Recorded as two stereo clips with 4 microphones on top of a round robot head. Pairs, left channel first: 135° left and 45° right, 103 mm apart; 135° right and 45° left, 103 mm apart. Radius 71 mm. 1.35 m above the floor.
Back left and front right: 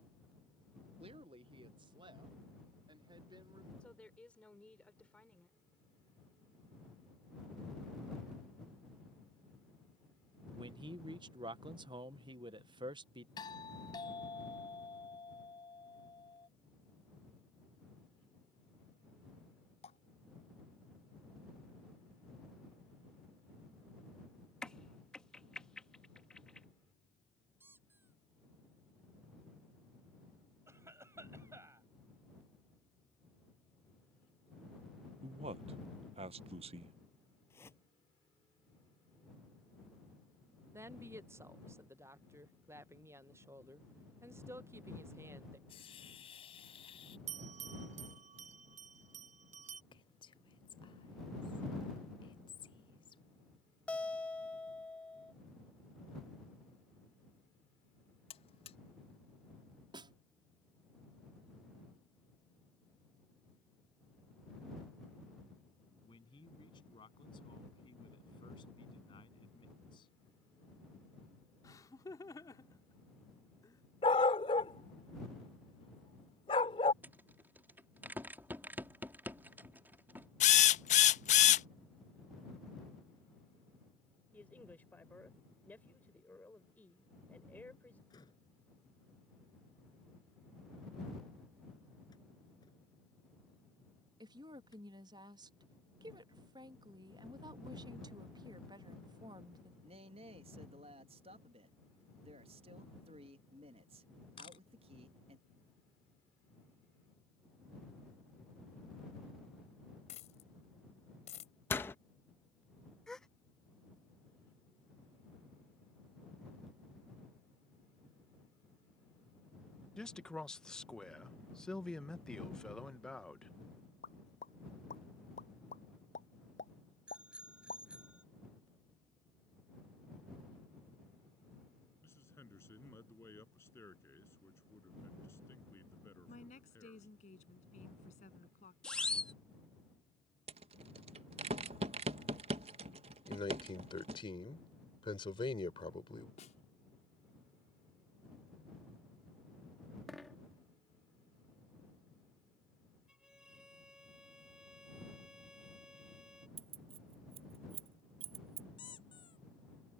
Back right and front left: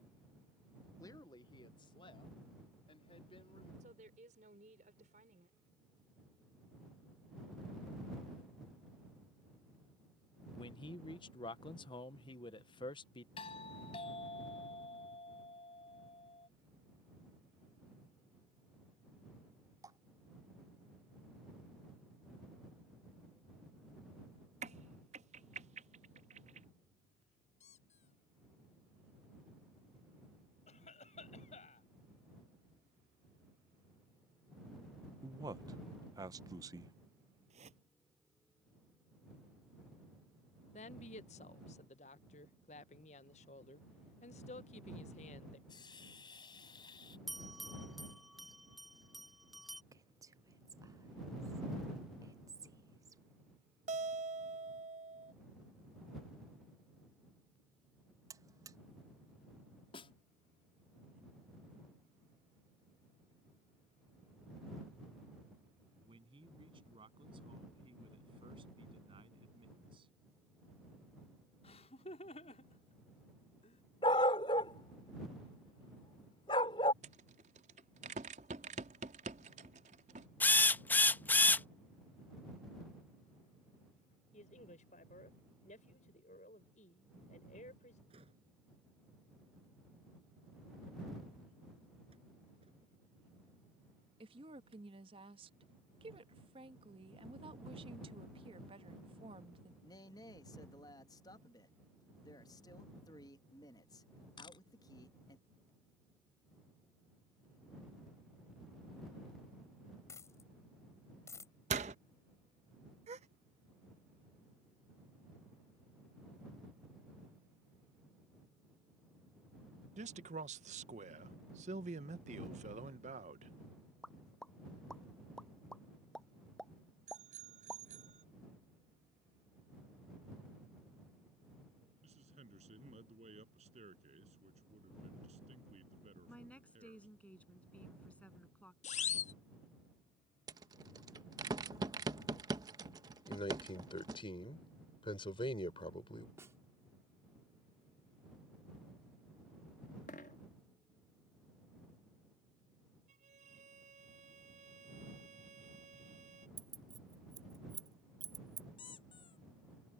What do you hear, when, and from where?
1.0 s a woman speaking: 75° right; by 3.7 s 95° right
3.8 s a woman speaking: 55° left
10.6 s a man speaking: 90° right
13.4 s a doorbell: 170° right
19.8 s dripping: 105° left
24.6 s a crack: 50° left
27.6 s a squeak: 115° right
30.7 s a cough: 110° right
35.2 s a man speaking: 15° right
37.5 s a whoosh: 65° left
40.7 s a woman speaking: 115° right
45.7 s a hiss: 175° left
47.3 s a bell: 45° right
49.9 s whispering: 100° left
53.9 s a guitar: 55° left
58.3 s a buzzer: 105° left
59.9 s a snare drum: 95° right
66.0 s a man speaking: 90° left
71.6 s laughter: 165° right
74.0 s a dog barking: straight behind
77.0 s a rattle: 30° left
80.4 s a drill: 150° left
84.3 s a man speaking: 150° right
88.1 s a door slam: 80° left
94.2 s a woman speaking: 5° left
99.8 s a man speaking: 80° right
104.4 s a camera shutter: 175° left
110.1 s a dropped coin: 160° left
111.7 s a door slam: 65° left
113.1 s a gasp: 50° left
120.0 s a man speaking: 50° left
124.0 s a pop: 140° left
127.1 s a bicycle bell: 35° left
132.0 s a man speaking: 65° left
136.3 s a woman speaking: 145° left
138.8 s a siren: 145° right
140.5 s a rattle: 10° right
143.3 s a man speaking: straight behind
146.4 s a snare drum: 110° left
150.1 s a dropped coin: 135° right
153.1 s a violin: 40° left
156.6 s keys jangling: 10° right
158.8 s a squeak: straight behind